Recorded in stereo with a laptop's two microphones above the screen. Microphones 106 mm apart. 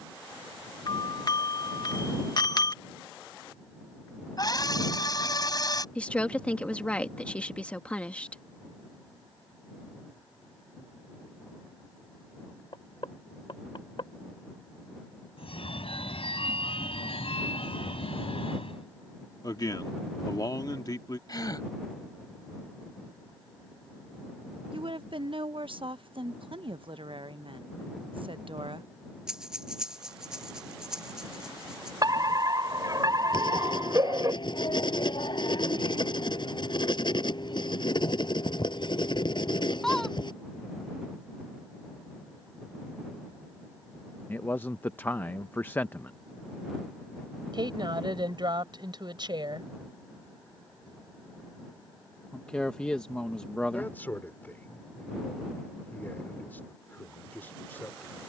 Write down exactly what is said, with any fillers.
He strove to think it was right that she should be so punished. Again, a long and deeply... You would have been no worse off than plenty of literary men, said Dora. It wasn't the time for sentiment. Kate nodded and dropped into a chair. I don't care if he is Mona's brother. That sort of thing. He added, is just accepting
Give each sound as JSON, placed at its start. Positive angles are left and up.
{"t": 0.9, "sound": "a doorbell", "side_deg": 45}
{"t": 4.4, "sound": "a scream", "side_deg": 40}
{"t": 6.0, "sound": "a woman speaking", "side_deg": 10}
{"t": 12.7, "sound": "knocking", "side_deg": 55}
{"t": 15.4, "sound": "a phone ringing", "side_deg": 70}
{"t": 19.4, "sound": "a man speaking", "side_deg": 40}
{"t": 21.3, "sound": "a gasp", "side_deg": 40}
{"t": 24.7, "sound": "a woman speaking", "side_deg": -60}
{"t": 29.3, "sound": "breathing", "side_deg": -5}
{"t": 32.0, "sound": "a fire alarm", "side_deg": -40}
{"t": 33.3, "sound": "writing", "side_deg": 50}
{"t": 39.8, "sound": "a squeak", "side_deg": 5}
{"t": 44.3, "sound": "a man speaking", "side_deg": 20}
{"t": 47.5, "sound": "a woman speaking", "side_deg": -50}
{"t": 52.3, "sound": "a man speaking", "side_deg": 10}
{"t": 53.7, "sound": "a man speaking", "side_deg": 20}